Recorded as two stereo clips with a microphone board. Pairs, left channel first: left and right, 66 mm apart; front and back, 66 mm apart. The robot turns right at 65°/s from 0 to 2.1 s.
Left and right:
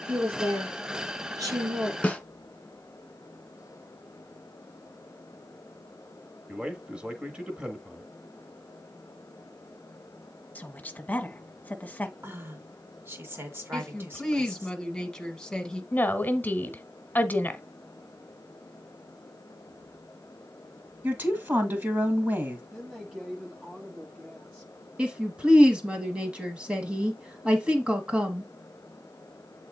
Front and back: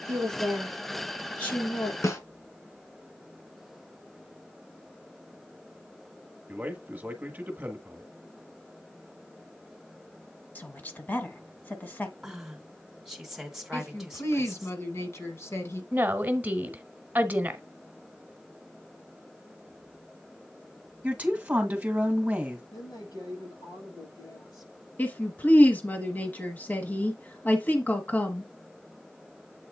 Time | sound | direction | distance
0.1 | a woman speaking | 155° right | 4 m
2.0 | a snare drum | 25° left | 1.8 m
6.5 | a man speaking | 150° right | 1.3 m
10.6 | a woman speaking | 50° left | 1.4 m
12.2 | a woman speaking | 100° right | 2.0 m
13.7 | a woman speaking | 20° left | 1.7 m
15.9 | a woman speaking | 130° left | 1.2 m
21.0 | a woman speaking | 125° right | 1.8 m
22.7 | a woman speaking | 5° right | 6.5 m
25.0 | a woman speaking | 30° right | 1.2 m